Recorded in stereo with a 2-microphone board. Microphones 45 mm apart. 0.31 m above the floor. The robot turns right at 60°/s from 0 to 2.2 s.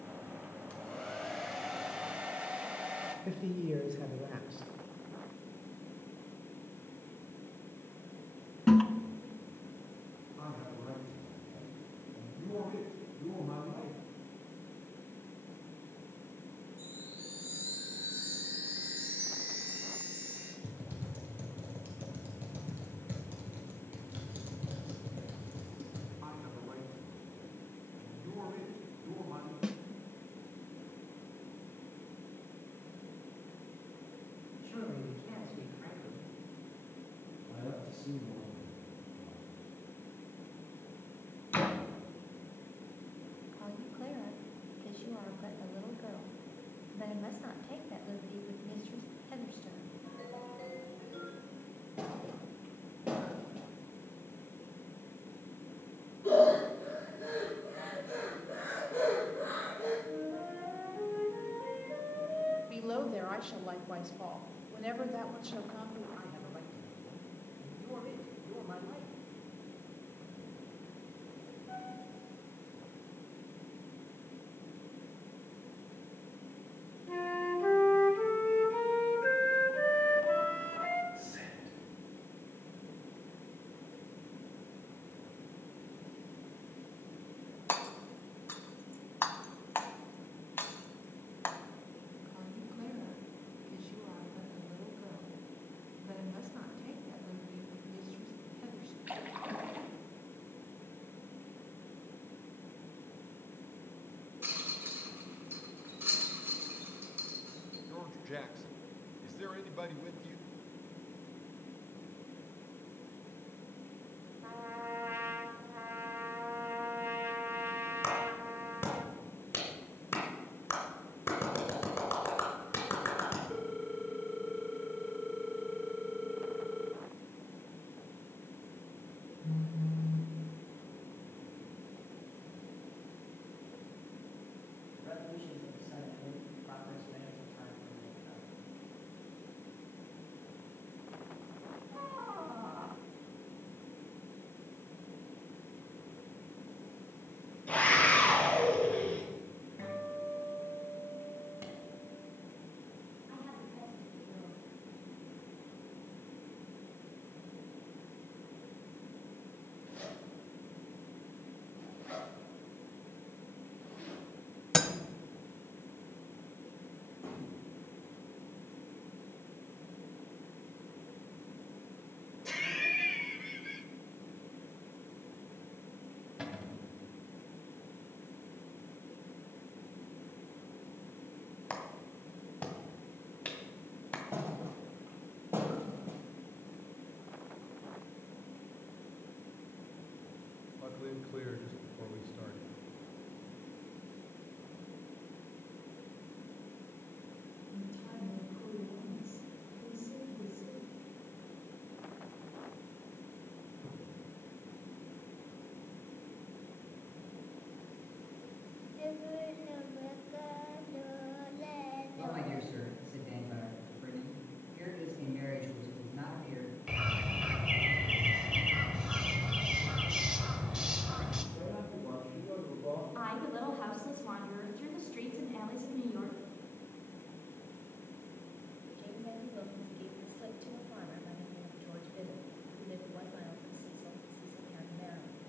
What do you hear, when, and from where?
0.7 s a hair dryer: 130° left, 1.9 m; by 3.1 s 140° right, 1.9 m
3.2 s a man speaking: 25° right (ahead or behind), 1.1 m
8.7 s a toilet flushing: 15° left (ahead or behind), 0.8 m
10.4 s a man speaking: 75° left (ahead or behind), 6 m
16.8 s a chime: 60° right (ahead or behind), 2.5 m
20.6 s typing on a keyboard: 45° right (ahead or behind), 2.5 m
26.2 s a man speaking: 70° right (ahead or behind), 3.5 m
29.6 s a snare drum: 20° right (ahead or behind), 0.8 m
34.6 s a man speaking: 75° left (ahead or behind), 5 m
37.5 s a man speaking: 30° left (ahead or behind), 3 m
41.5 s a door slam: 55° left (ahead or behind), 2.5 m
43.4 s a woman speaking: 40° left (ahead or behind), 1.5 m
50.0 s a ringtone: 65° left (ahead or behind), 4 m
52.0 s a thud: 25° right (ahead or behind), 3.5 m
56.2 s breathing: 65° left (ahead or behind), 7 m
60.0 s a flute: 20° right (ahead or behind), 5 m
62.7 s a woman speaking: 15° right (ahead or behind), 1.5 m
66.2 s a man speaking: 20° right (ahead or behind), 1.4 m
71.7 s a piano: 45° left (ahead or behind), 6 m
77.1 s a flute: 35° left (ahead or behind), 1.3 m
81.1 s whispering: 40° right (ahead or behind), 2.5 m
87.7 s hammering: 60° left (ahead or behind), 1.1 m
92.2 s a woman speaking: 20° right (ahead or behind), 2.5 m
99.1 s a splash: 40° right (ahead or behind), 1.1 m
104.4 s a rattle: 60° right (ahead or behind), 2 m
107.9 s a man speaking: 10° left (ahead or behind), 0.9 m
114.4 s a trumpet: 65° right (ahead or behind), 1.2 m
118.0 s a clap: 70° left (ahead or behind), 3 m
123.5 s a ringtone: 5° right (ahead or behind), 0.6 m
129.4 s a phone buzzing: 50° left (ahead or behind), 0.9 m
135.0 s a man speaking: 60° left (ahead or behind), 2.5 m
141.9 s a squeak: 55° right (ahead or behind), 0.6 m
147.7 s a scream: 40° left (ahead or behind), 4 m
149.8 s a guitar: 75° left (ahead or behind), 3.5 m
151.6 s a clap: 70° right (ahead or behind), 2.5 m
153.3 s a woman speaking: 45° left (ahead or behind), 6.5 m
159.9 s a zipper: 45° left (ahead or behind), 5.5 m
164.7 s breaking glass: 15° left (ahead or behind), 0.9 m
167.2 s a thud: 80° left, 7.5 m
172.4 s laughter: 10° left (ahead or behind), 1.0 m
176.4 s a cupboard door: 15° right (ahead or behind), 2 m
181.7 s a clap: 40° left (ahead or behind), 2 m
184.3 s a thud: 70° right (ahead or behind), 3 m
190.8 s a man speaking: 25° left (ahead or behind), 1.7 m
197.7 s a woman speaking: 70° left (ahead or behind), 4 m
203.8 s a cupboard door: 70° left (ahead or behind), 5 m
209.0 s singing: 15° left (ahead or behind), 0.9 m
212.2 s a man speaking: 35° right (ahead or behind), 5.5 m
216.9 s a bird: 20° right (ahead or behind), 1.7 m
221.5 s a man speaking: 70° left (ahead or behind), 5.5 m
223.2 s a woman speaking: 40° left (ahead or behind), 2.5 m
229.0 s a woman speaking: 40° right (ahead or behind), 2.0 m